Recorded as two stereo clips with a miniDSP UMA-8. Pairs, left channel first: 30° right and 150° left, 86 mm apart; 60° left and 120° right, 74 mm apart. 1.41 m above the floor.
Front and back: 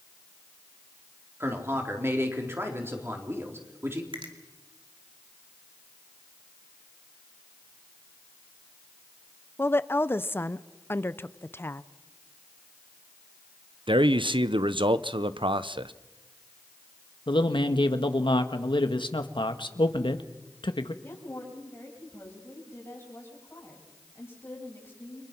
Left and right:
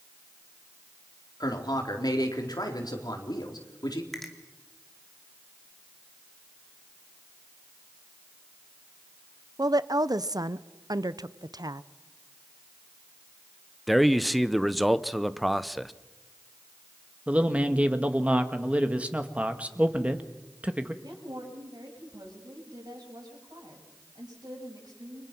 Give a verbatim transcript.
Colonel Hawker made a contrivance upon wheels, which he... Well, the eldest son undertook the task. There you see the results of the process. The little man gave a double knock on the lid of his snuff box, opened it, took a great... Young Wharton very composedly did as was required, and stood in extreme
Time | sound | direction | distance
1.4 | a man speaking | 90° left | 4 m
4.1 | a finger snap | 145° left | 3 m
9.6 | a woman speaking | 95° right | 0.7 m
13.9 | a man speaking | 150° left | 0.9 m
17.3 | a man speaking | 45° right | 1.6 m
21.0 | a woman speaking | 90° right | 8 m